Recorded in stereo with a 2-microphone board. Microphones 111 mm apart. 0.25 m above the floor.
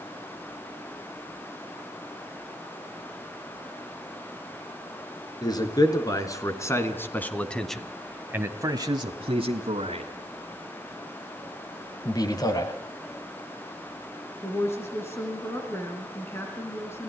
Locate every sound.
5.4 s a man speaking: 35° left (ahead or behind), 4 m; by 10.1 s 60° right (ahead or behind), 2.5 m
12.1 s a man speaking: 35° left (ahead or behind), 2.5 m
14.4 s a woman speaking: 25° left (ahead or behind), 3.5 m